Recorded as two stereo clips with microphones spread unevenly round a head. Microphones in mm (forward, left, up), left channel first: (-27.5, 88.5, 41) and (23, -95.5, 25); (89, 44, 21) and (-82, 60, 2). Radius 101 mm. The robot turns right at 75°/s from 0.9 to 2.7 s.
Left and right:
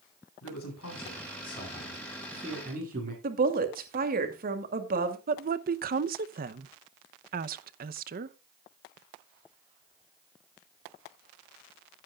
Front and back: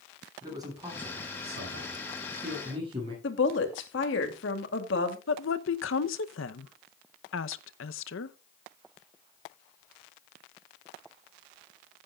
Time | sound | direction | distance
0.4 | a man speaking | 105° left | 8.5 m
3.2 | a woman speaking | 35° right | 2.5 m
5.3 | a woman speaking | 30° right | 0.7 m